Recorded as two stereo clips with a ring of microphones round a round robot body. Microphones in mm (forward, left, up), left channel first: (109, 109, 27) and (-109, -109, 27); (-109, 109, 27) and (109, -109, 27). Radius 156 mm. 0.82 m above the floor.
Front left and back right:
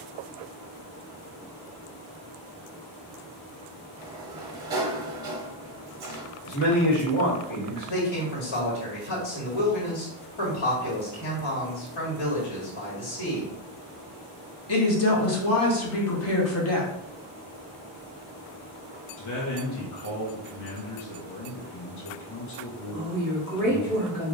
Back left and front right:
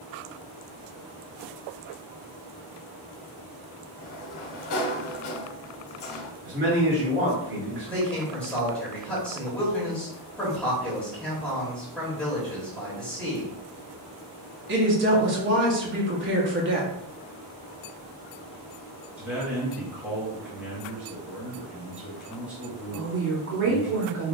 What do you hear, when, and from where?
4.0 s a sliding door: 150° left, 1.1 m
6.4 s a man speaking: 10° left, 2 m
7.9 s a man speaking: 50° left, 1.7 m
14.7 s a woman speaking: 5° left, 1.3 m
19.2 s a man speaking: 40° left, 1.4 m
22.9 s a woman speaking: 40° right, 1.1 m